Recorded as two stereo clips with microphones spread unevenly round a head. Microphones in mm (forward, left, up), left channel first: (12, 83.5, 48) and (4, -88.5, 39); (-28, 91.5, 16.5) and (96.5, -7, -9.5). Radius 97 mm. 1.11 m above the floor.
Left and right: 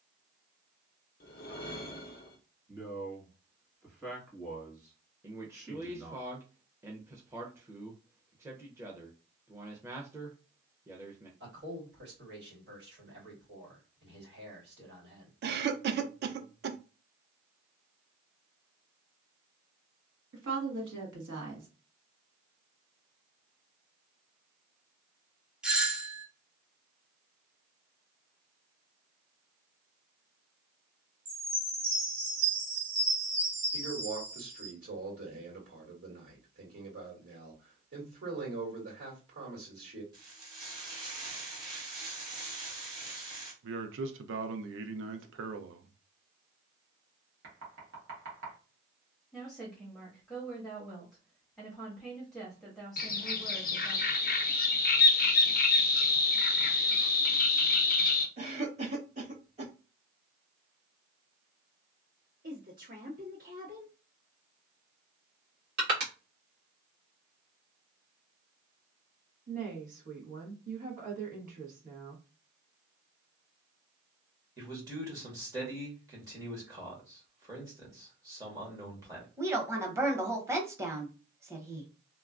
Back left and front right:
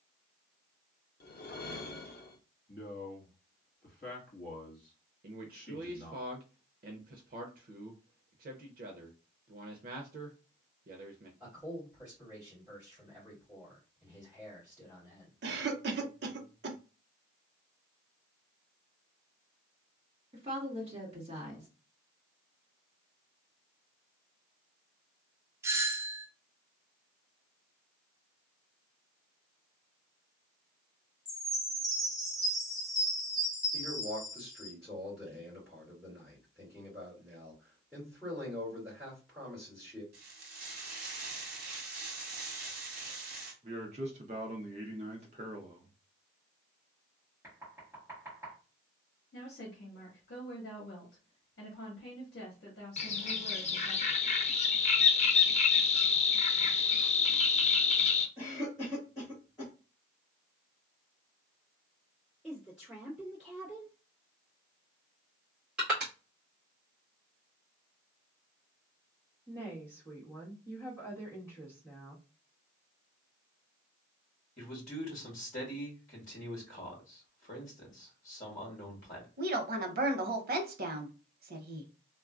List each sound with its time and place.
1.2 s a whoosh: 125° left, 0.6 m
2.7 s a man speaking: 165° right, 1.6 m
5.2 s a man speaking: 20° right, 0.6 m
11.4 s a man speaking: 120° right, 2 m
15.4 s a cough: 65° right, 0.5 m
20.3 s a woman speaking: 100° right, 1.6 m
25.6 s a doorbell: 20° right, 0.5 m
31.2 s a chime: 135° right, 1.1 m
33.7 s a man speaking: 125° right, 2 m
40.1 s frying: 25° right, 1.1 m
43.6 s a man speaking: 95° right, 0.6 m
47.4 s knocking: 115° right, 1.4 m
49.3 s a woman speaking: straight behind, 1.0 m
53.0 s a bird: 100° left, 0.6 m
58.4 s a cough: 145° right, 1.5 m
62.4 s a woman speaking: 130° right, 1.8 m
65.8 s crushing: 125° right, 1.7 m
69.5 s a woman speaking: 135° right, 1.4 m
74.6 s a man speaking: 160° right, 1.3 m
79.4 s a woman speaking: 20° right, 0.8 m